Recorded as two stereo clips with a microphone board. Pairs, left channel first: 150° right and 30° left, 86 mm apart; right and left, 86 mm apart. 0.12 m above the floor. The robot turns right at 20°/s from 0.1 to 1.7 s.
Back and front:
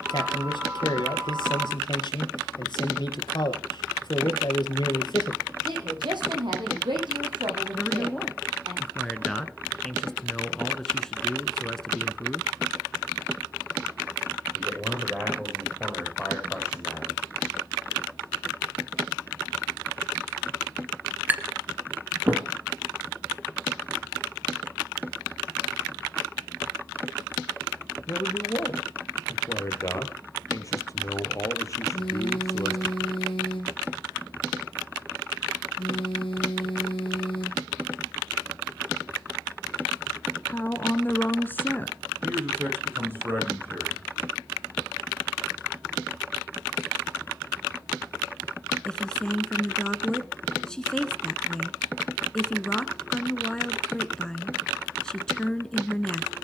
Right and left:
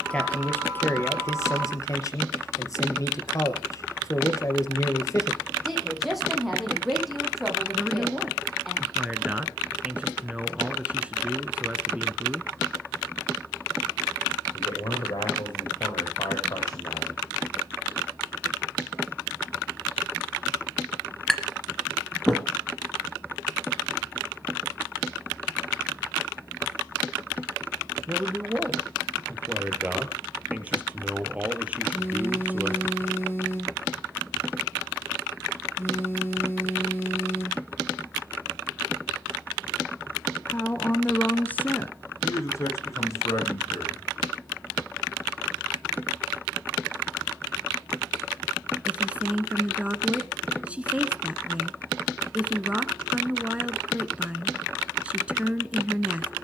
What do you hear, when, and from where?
0.1 s a man speaking: 165° right, 3 m; by 5.5 s 135° right, 3 m
5.6 s a woman speaking: straight ahead, 6.5 m
7.7 s a man speaking: 135° left, 1.0 m
14.5 s a man speaking: 65° right, 8 m
21.3 s tapping: 10° right, 1.7 m
28.1 s a man speaking: 160° left, 3 m
31.9 s a phone buzzing: 155° right, 3 m
40.5 s a woman speaking: 130° right, 1.1 m
42.2 s a man speaking: 35° right, 8.5 m
48.9 s a woman speaking: 140° left, 1.1 m